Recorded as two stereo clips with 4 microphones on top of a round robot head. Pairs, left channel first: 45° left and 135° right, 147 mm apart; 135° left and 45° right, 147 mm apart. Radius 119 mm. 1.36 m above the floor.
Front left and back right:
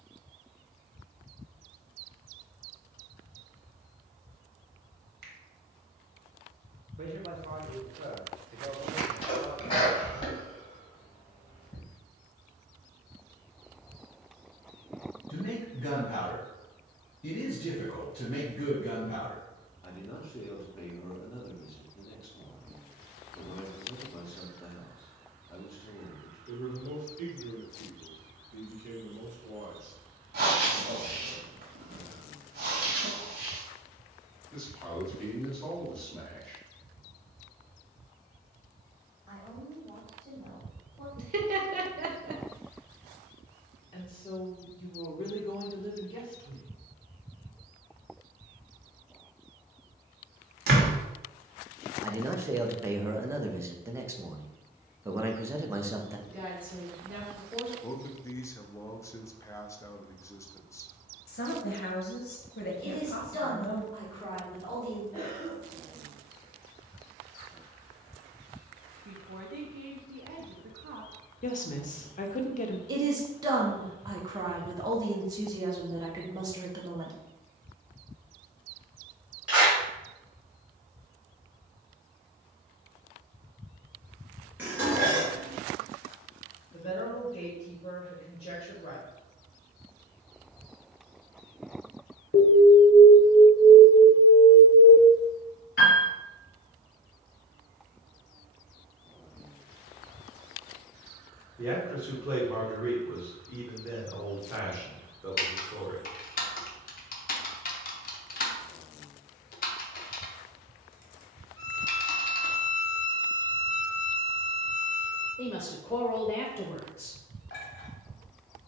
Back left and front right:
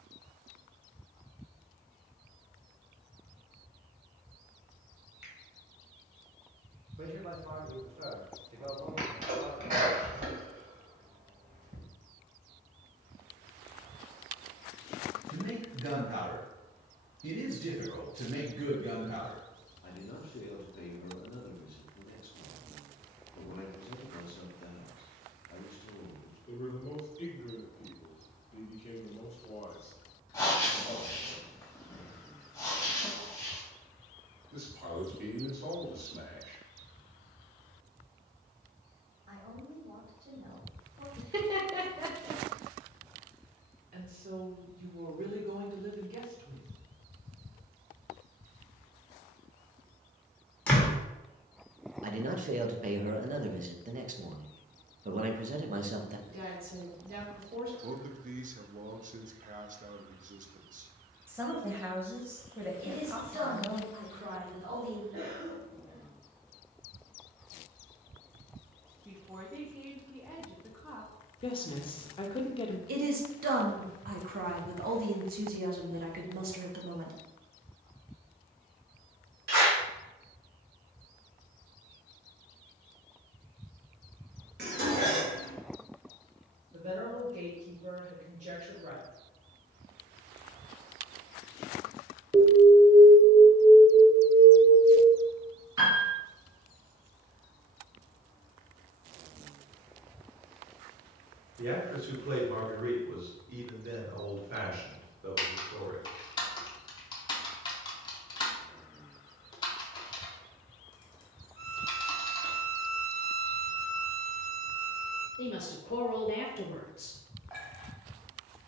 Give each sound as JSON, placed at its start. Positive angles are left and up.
{"t": 5.2, "sound": "a finger snap", "azimuth_deg": -130, "distance_m": 1.1}
{"t": 7.0, "sound": "a man speaking", "azimuth_deg": -90, "distance_m": 1.0}
{"t": 9.0, "sound": "a sneeze", "azimuth_deg": -10, "distance_m": 1.7}
{"t": 15.3, "sound": "a man speaking", "azimuth_deg": -5, "distance_m": 1.4}
{"t": 19.8, "sound": "a man speaking", "azimuth_deg": 110, "distance_m": 0.7}
{"t": 26.5, "sound": "a man speaking", "azimuth_deg": -175, "distance_m": 1.2}
{"t": 30.3, "sound": "breathing", "azimuth_deg": -150, "distance_m": 0.8}
{"t": 34.5, "sound": "a man speaking", "azimuth_deg": -40, "distance_m": 1.6}
{"t": 39.3, "sound": "a woman speaking", "azimuth_deg": -20, "distance_m": 1.9}
{"t": 41.2, "sound": "laughter", "azimuth_deg": -110, "distance_m": 0.9}
{"t": 43.9, "sound": "a woman speaking", "azimuth_deg": -15, "distance_m": 1.4}
{"t": 50.7, "sound": "a door slam", "azimuth_deg": -145, "distance_m": 1.0}
{"t": 52.0, "sound": "a man speaking", "azimuth_deg": -65, "distance_m": 0.7}
{"t": 56.3, "sound": "a woman speaking", "azimuth_deg": -55, "distance_m": 1.5}
{"t": 57.8, "sound": "a man speaking", "azimuth_deg": -25, "distance_m": 0.6}
{"t": 61.3, "sound": "a woman speaking", "azimuth_deg": 30, "distance_m": 0.9}
{"t": 62.8, "sound": "a woman speaking", "azimuth_deg": -25, "distance_m": 1.9}
{"t": 65.1, "sound": "a cough", "azimuth_deg": -25, "distance_m": 1.5}
{"t": 69.0, "sound": "a woman speaking", "azimuth_deg": -130, "distance_m": 0.6}
{"t": 71.4, "sound": "a woman speaking", "azimuth_deg": 80, "distance_m": 0.6}
{"t": 72.9, "sound": "a woman speaking", "azimuth_deg": -70, "distance_m": 0.7}
{"t": 79.5, "sound": "a clap", "azimuth_deg": -55, "distance_m": 1.9}
{"t": 84.6, "sound": "dishes clattering", "azimuth_deg": -55, "distance_m": 1.0}
{"t": 86.7, "sound": "a woman speaking", "azimuth_deg": -5, "distance_m": 1.3}
{"t": 92.3, "sound": "an alarm", "azimuth_deg": 35, "distance_m": 0.7}
{"t": 95.8, "sound": "a piano", "azimuth_deg": 15, "distance_m": 1.6}
{"t": 101.6, "sound": "a man speaking", "azimuth_deg": -60, "distance_m": 1.3}
{"t": 105.4, "sound": "typing on a keyboard", "azimuth_deg": 75, "distance_m": 0.5}
{"t": 111.6, "sound": "a violin", "azimuth_deg": -20, "distance_m": 0.8}
{"t": 115.4, "sound": "a woman speaking", "azimuth_deg": 120, "distance_m": 1.0}
{"t": 117.5, "sound": "a clink", "azimuth_deg": 35, "distance_m": 1.0}